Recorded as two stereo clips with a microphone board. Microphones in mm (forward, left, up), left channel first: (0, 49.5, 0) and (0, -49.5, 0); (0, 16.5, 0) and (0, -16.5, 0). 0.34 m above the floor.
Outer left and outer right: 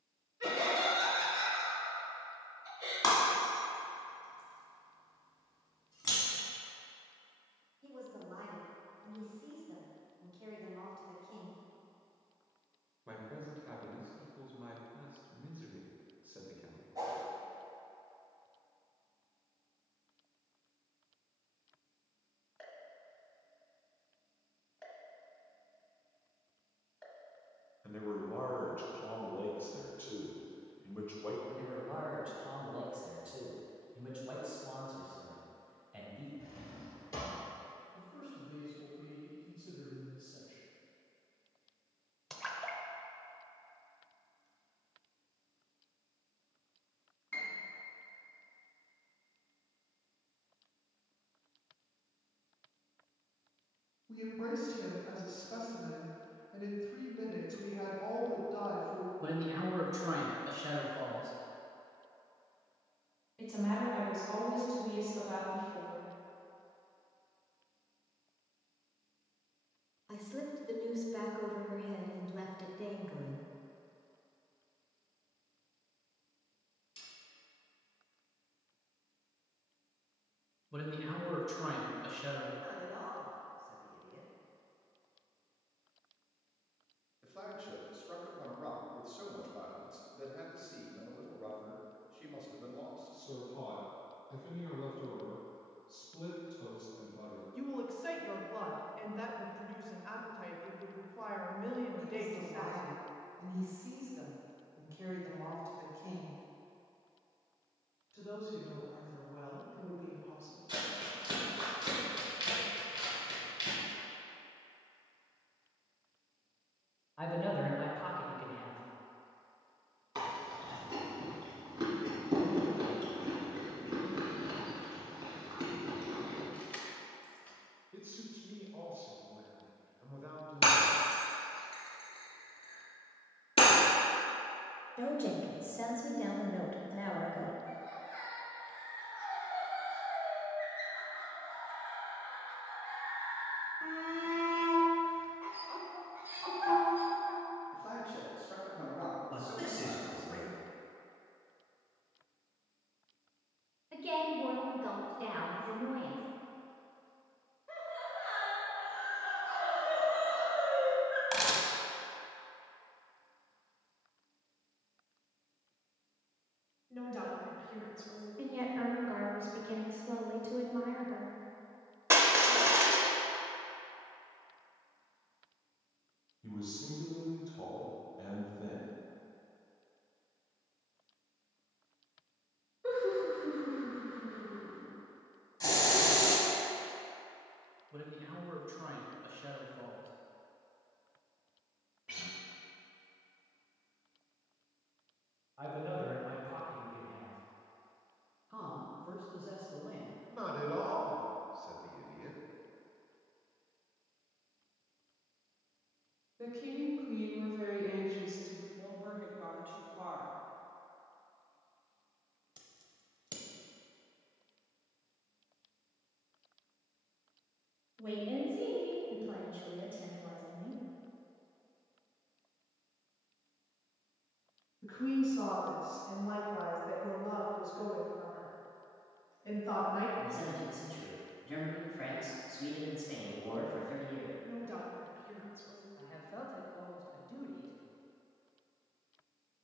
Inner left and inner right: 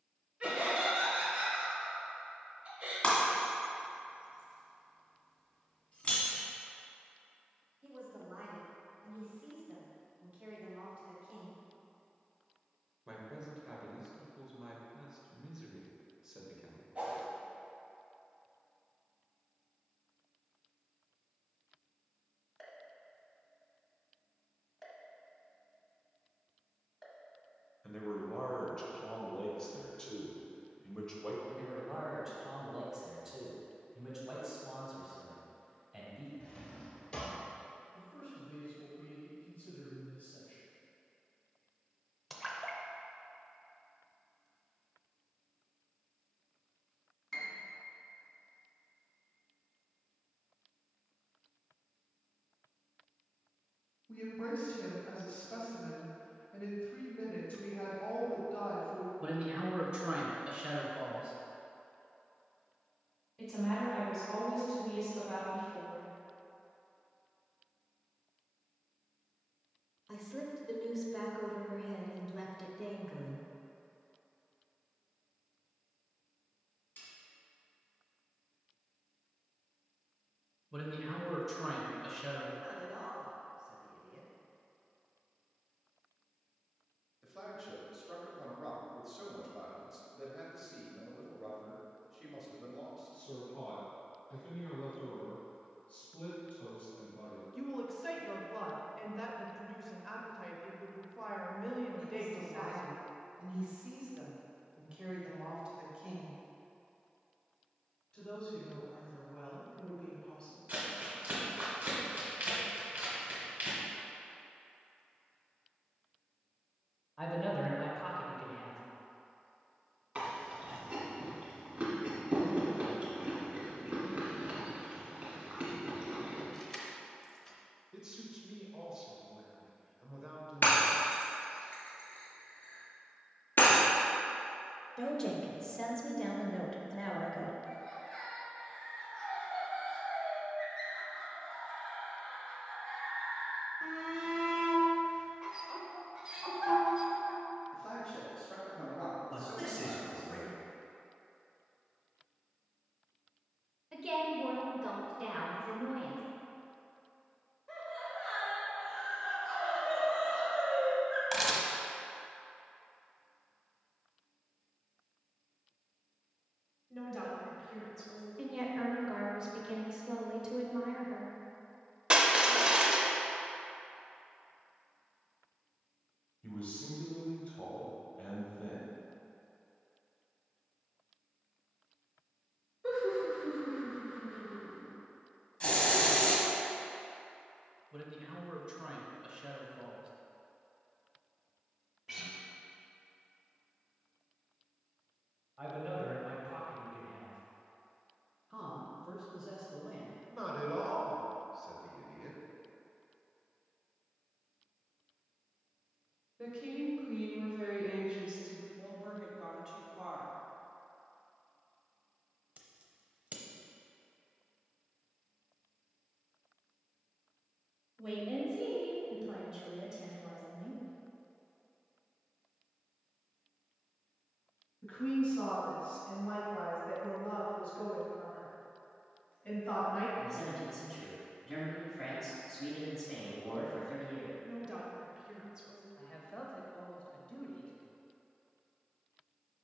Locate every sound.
0.4 s laughter: 40° right (ahead or behind), 1.2 m
3.0 s breaking glass: 40° left (ahead or behind), 1.9 m
7.8 s a woman speaking: 45° right (ahead or behind), 1.8 m
13.1 s a man speaking: 15° right (ahead or behind), 1.1 m
16.9 s a whoosh: 40° right (ahead or behind), 1.7 m
22.6 s a pop: 10° left (ahead or behind), 1.3 m
27.8 s a man speaking: 20° left (ahead or behind), 1.0 m
31.5 s a man speaking: 15° right (ahead or behind), 2.0 m
36.4 s a drawer: 35° left (ahead or behind), 1.9 m
37.9 s a man speaking: 55° left (ahead or behind), 2.0 m
42.3 s a splash: 5° left (ahead or behind), 0.7 m
47.3 s a piano: 20° left (ahead or behind), 1.4 m
54.1 s a woman speaking: 45° left (ahead or behind), 1.7 m
59.2 s a man speaking: 35° right (ahead or behind), 1.2 m
63.4 s a woman speaking: 15° left (ahead or behind), 1.8 m
70.1 s a woman speaking: centre (ahead or behind), 0.9 m
77.0 s a snare drum: 70° left (ahead or behind), 2.0 m
80.7 s a man speaking: centre (ahead or behind), 1.2 m
82.6 s a man speaking: 25° right (ahead or behind), 1.0 m
87.2 s a man speaking: 10° right (ahead or behind), 1.3 m
93.1 s a man speaking: 50° left (ahead or behind), 1.8 m
97.5 s a woman speaking: centre (ahead or behind), 0.9 m
102.0 s a woman speaking: 30° right (ahead or behind), 1.4 m
108.1 s a woman speaking: 25° left (ahead or behind), 2.0 m
110.7 s crumpling: 50° right (ahead or behind), 1.9 m
117.2 s a man speaking: 10° left (ahead or behind), 1.2 m
120.2 s chewing: 45° right (ahead or behind), 1.6 m
126.5 s keys jangling: 15° left (ahead or behind), 0.9 m
127.9 s a man speaking: 20° right (ahead or behind), 1.0 m
130.6 s breaking glass: 85° left, 1.4 m
135.0 s a woman speaking: 20° left (ahead or behind), 0.8 m
137.6 s laughter: 20° left (ahead or behind), 1.9 m
143.8 s a shout: 20° right (ahead or behind), 1.0 m
147.7 s a man speaking: 15° left (ahead or behind), 1.5 m
149.3 s a man speaking: 10° left (ahead or behind), 1.3 m
153.9 s a woman speaking: 20° right (ahead or behind), 0.8 m
157.7 s laughter: 10° left (ahead or behind), 1.5 m
161.3 s a camera shutter: centre (ahead or behind), 0.8 m
166.9 s a woman speaking: 5° left (ahead or behind), 1.3 m
168.4 s a woman speaking: 20° right (ahead or behind), 0.9 m
172.1 s crushing: 25° right (ahead or behind), 0.6 m
176.4 s a man speaking: 45° left (ahead or behind), 1.6 m
182.8 s laughter: 10° right (ahead or behind), 1.1 m
185.6 s a hiss: 40° left (ahead or behind), 0.9 m
187.9 s a man speaking: 25° right (ahead or behind), 0.9 m
192.1 s a guitar: 10° right (ahead or behind), 1.3 m
195.6 s a man speaking: 35° right (ahead or behind), 1.7 m
198.5 s a man speaking: 15° right (ahead or behind), 1.0 m
200.3 s a man speaking: 5° right (ahead or behind), 1.1 m
206.4 s a woman speaking: 35° right (ahead or behind), 1.3 m
208.8 s a woman speaking: 20° right (ahead or behind), 1.5 m
212.6 s scissors: 45° right (ahead or behind), 0.7 m
218.0 s a woman speaking: 20° right (ahead or behind), 1.8 m
224.8 s a woman speaking: 40° left (ahead or behind), 2.0 m
230.2 s a man speaking: 20° left (ahead or behind), 1.7 m
234.4 s a woman speaking: 20° right (ahead or behind), 1.1 m
236.0 s a man speaking: 35° left (ahead or behind), 1.1 m